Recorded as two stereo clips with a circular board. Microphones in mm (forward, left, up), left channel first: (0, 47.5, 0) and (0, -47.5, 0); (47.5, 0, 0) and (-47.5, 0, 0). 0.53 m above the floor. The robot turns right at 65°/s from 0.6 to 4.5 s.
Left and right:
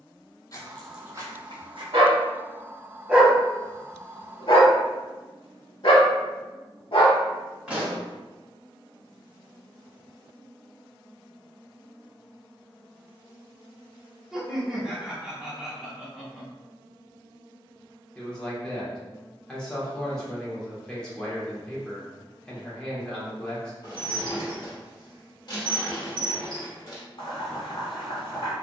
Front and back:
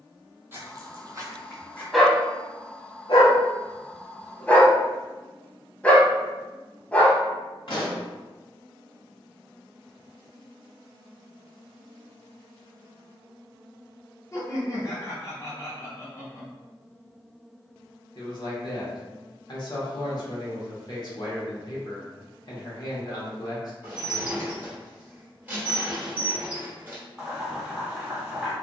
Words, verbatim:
It was like that. I saw Florence running with a face whiter than paper and her hand on the black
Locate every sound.
0.5 s footsteps: 120° left, 0.7 m; by 1.8 s 70° right, 1.2 m
1.9 s a dog barking: 90° right, 0.7 m; by 7.2 s 75° left, 0.7 m
7.7 s a pop: 15° right, 1.3 m
14.3 s laughter: 10° right, 1.0 m
18.1 s a man speaking: 10° left, 1.0 m
23.8 s dishes clattering: 115° left, 1.0 m
27.2 s boiling: 100° left, 1.5 m